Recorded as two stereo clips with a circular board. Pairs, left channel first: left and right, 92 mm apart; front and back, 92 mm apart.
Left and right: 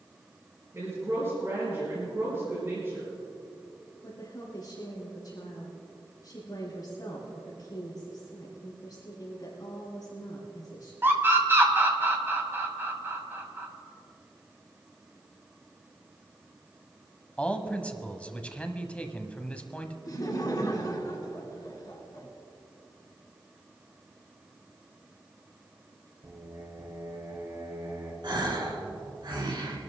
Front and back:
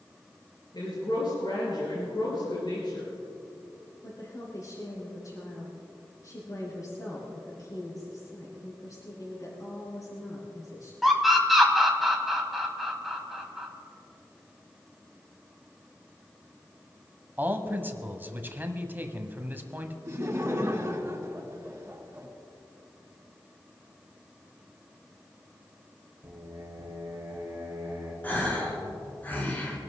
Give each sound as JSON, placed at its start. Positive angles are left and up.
{"t": 0.7, "sound": "a woman speaking", "azimuth_deg": -30, "distance_m": 4.5}
{"t": 4.0, "sound": "a woman speaking", "azimuth_deg": 50, "distance_m": 4.5}
{"t": 11.0, "sound": "a scream", "azimuth_deg": -95, "distance_m": 1.2}
{"t": 17.4, "sound": "a man speaking", "azimuth_deg": 150, "distance_m": 1.0}
{"t": 20.1, "sound": "laughter", "azimuth_deg": 125, "distance_m": 2.5}
{"t": 26.2, "sound": "singing", "azimuth_deg": -125, "distance_m": 3.0}
{"t": 28.2, "sound": "a gasp", "azimuth_deg": -65, "distance_m": 3.0}